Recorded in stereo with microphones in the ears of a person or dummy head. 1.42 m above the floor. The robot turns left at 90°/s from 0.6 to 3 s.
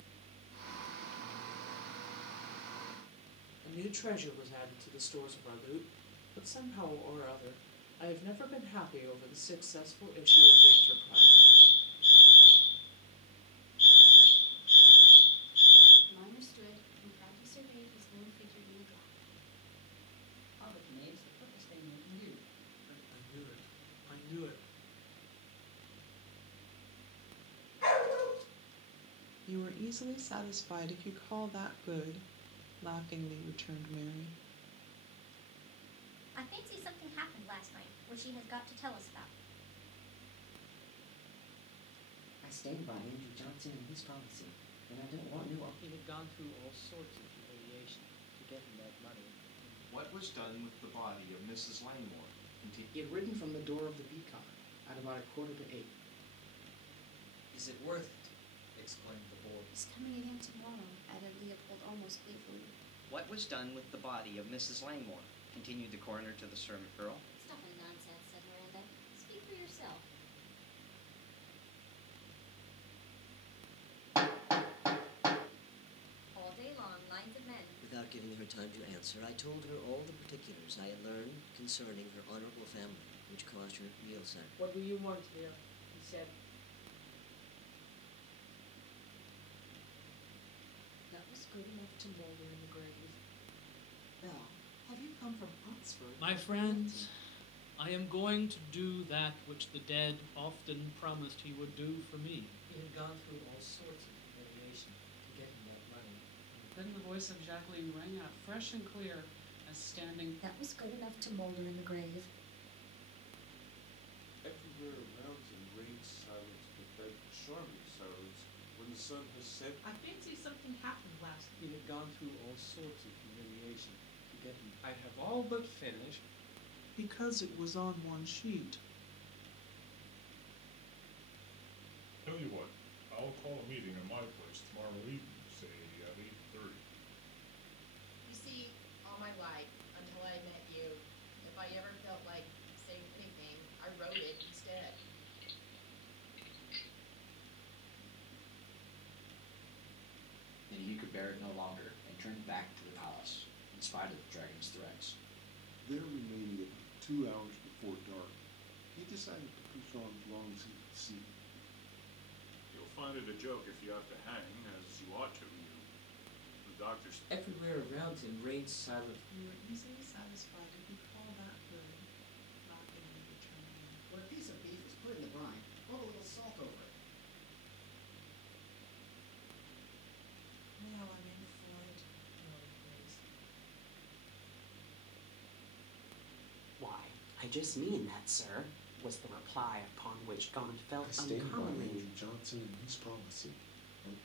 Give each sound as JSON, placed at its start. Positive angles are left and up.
{"t": 3.6, "sound": "a woman speaking", "side_deg": 45, "distance_m": 1.0}
{"t": 10.3, "sound": "a fire alarm", "side_deg": 65, "distance_m": 2.5}
{"t": 16.1, "sound": "a woman speaking", "side_deg": 75, "distance_m": 2.5}
{"t": 20.6, "sound": "a man speaking", "side_deg": 45, "distance_m": 1.5}
{"t": 23.1, "sound": "a man speaking", "side_deg": 30, "distance_m": 0.8}
{"t": 27.8, "sound": "a dog barking", "side_deg": 60, "distance_m": 1.7}
{"t": 29.5, "sound": "a woman speaking", "side_deg": -30, "distance_m": 0.5}
{"t": 36.4, "sound": "a woman speaking", "side_deg": -10, "distance_m": 0.9}
{"t": 42.4, "sound": "a man speaking", "side_deg": 40, "distance_m": 0.8}
{"t": 45.8, "sound": "a man speaking", "side_deg": 10, "distance_m": 0.7}
{"t": 49.9, "sound": "a man speaking", "side_deg": 35, "distance_m": 1.3}
{"t": 52.9, "sound": "a man speaking", "side_deg": -10, "distance_m": 0.8}
{"t": 57.5, "sound": "a man speaking", "side_deg": 85, "distance_m": 1.3}
{"t": 59.7, "sound": "a woman speaking", "side_deg": -65, "distance_m": 0.8}
{"t": 63.1, "sound": "a man speaking", "side_deg": 5, "distance_m": 0.7}
{"t": 67.4, "sound": "a woman speaking", "side_deg": 65, "distance_m": 1.6}
{"t": 74.2, "sound": "hammering", "side_deg": -15, "distance_m": 0.9}
{"t": 76.3, "sound": "a woman speaking", "side_deg": 55, "distance_m": 0.8}
{"t": 77.8, "sound": "a man speaking", "side_deg": 50, "distance_m": 0.5}
{"t": 84.6, "sound": "a woman speaking", "side_deg": 75, "distance_m": 1.0}
{"t": 91.1, "sound": "a woman speaking", "side_deg": 70, "distance_m": 1.2}
{"t": 94.2, "sound": "a woman speaking", "side_deg": 55, "distance_m": 1.7}
{"t": 96.2, "sound": "a man speaking", "side_deg": 45, "distance_m": 0.5}
{"t": 102.7, "sound": "a man speaking", "side_deg": 75, "distance_m": 2.5}
{"t": 106.8, "sound": "a woman speaking", "side_deg": -10, "distance_m": 1.1}
{"t": 110.4, "sound": "a woman speaking", "side_deg": -60, "distance_m": 0.8}
{"t": 114.4, "sound": "a man speaking", "side_deg": 30, "distance_m": 0.7}
{"t": 119.8, "sound": "a woman speaking", "side_deg": 55, "distance_m": 0.8}
{"t": 121.6, "sound": "a man speaking", "side_deg": 20, "distance_m": 0.6}
{"t": 124.8, "sound": "a man speaking", "side_deg": 45, "distance_m": 0.8}
{"t": 127.0, "sound": "a woman speaking", "side_deg": 80, "distance_m": 0.6}
{"t": 132.3, "sound": "a man speaking", "side_deg": -50, "distance_m": 0.9}
{"t": 138.3, "sound": "a woman speaking", "side_deg": 80, "distance_m": 1.4}
{"t": 144.1, "sound": "keys jangling", "side_deg": 65, "distance_m": 1.5}
{"t": 150.7, "sound": "a man speaking", "side_deg": 25, "distance_m": 0.8}
{"t": 155.8, "sound": "a man speaking", "side_deg": -35, "distance_m": 0.5}
{"t": 162.7, "sound": "a man speaking", "side_deg": 80, "distance_m": 1.3}
{"t": 167.3, "sound": "a man speaking", "side_deg": 65, "distance_m": 0.8}
{"t": 169.3, "sound": "a woman speaking", "side_deg": 70, "distance_m": 1.7}
{"t": 174.1, "sound": "a man speaking", "side_deg": 80, "distance_m": 1.3}
{"t": 180.8, "sound": "a woman speaking", "side_deg": 55, "distance_m": 2.5}
{"t": 186.8, "sound": "a woman speaking", "side_deg": -20, "distance_m": 0.7}
{"t": 191.0, "sound": "a man speaking", "side_deg": 45, "distance_m": 1.2}